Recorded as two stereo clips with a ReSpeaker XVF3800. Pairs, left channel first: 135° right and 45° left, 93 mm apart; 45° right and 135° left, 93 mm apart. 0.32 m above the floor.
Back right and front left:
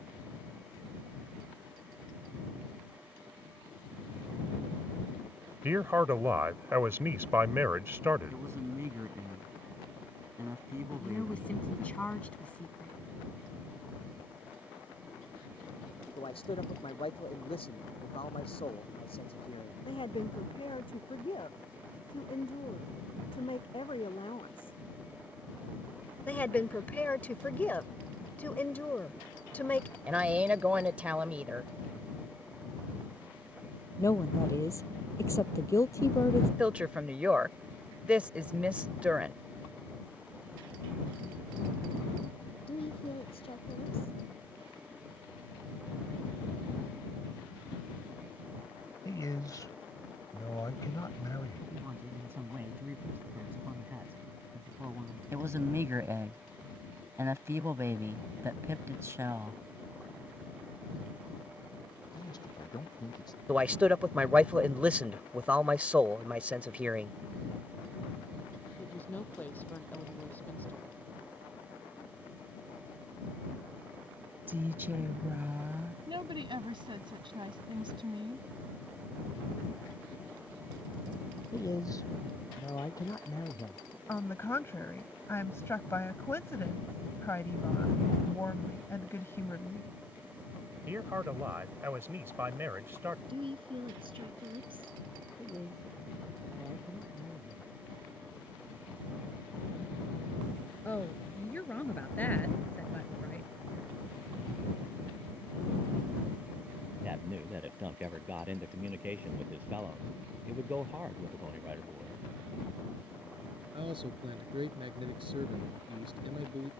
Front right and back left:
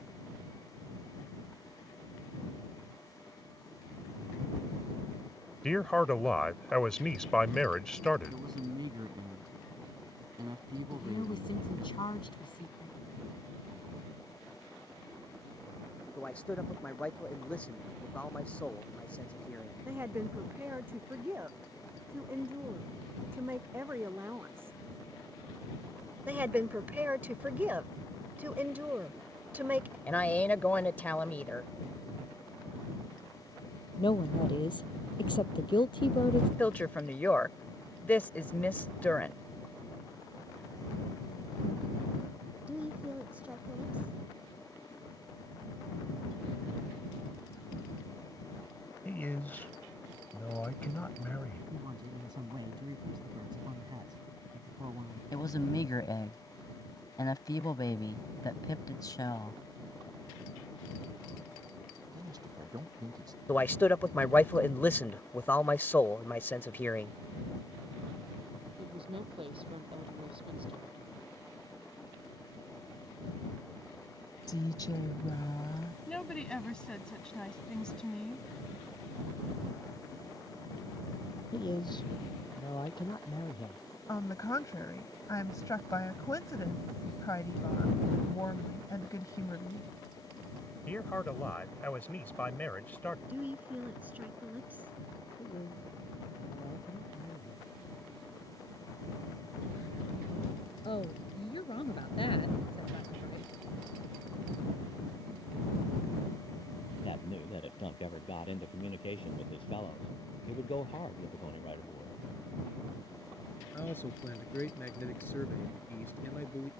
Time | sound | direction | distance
5.6 | a man speaking | 30° left | ?
8.3 | a man speaking | 105° left | ?
10.9 | a woman speaking | 60° right | ?
16.2 | a man speaking | 120° right | ?
19.9 | a woman speaking | 155° right | ?
26.3 | a woman speaking | straight behind | ?
30.1 | a woman speaking | 5° right | ?
34.0 | a woman speaking | 80° right | ?
36.6 | a woman speaking | 5° right | ?
42.7 | a woman speaking | 150° right | ?
49.0 | a man speaking | 105° right | ?
51.7 | a man speaking | 110° left | ?
55.3 | a man speaking | 10° right | ?
62.1 | a man speaking | straight behind | ?
63.5 | a man speaking | 10° right | ?
68.8 | a woman speaking | 155° left | ?
74.5 | a woman speaking | 15° right | ?
76.1 | a woman speaking | 35° left | ?
81.5 | a man speaking | 85° right | ?
84.1 | a woman speaking | 80° right | ?
90.9 | a man speaking | 10° left | ?
93.3 | a woman speaking | 65° left | ?
95.4 | a man speaking | 45° right | ?
100.8 | a woman speaking | 65° right | ?
107.0 | a man speaking | 25° right | ?
113.7 | a man speaking | 20° left | ?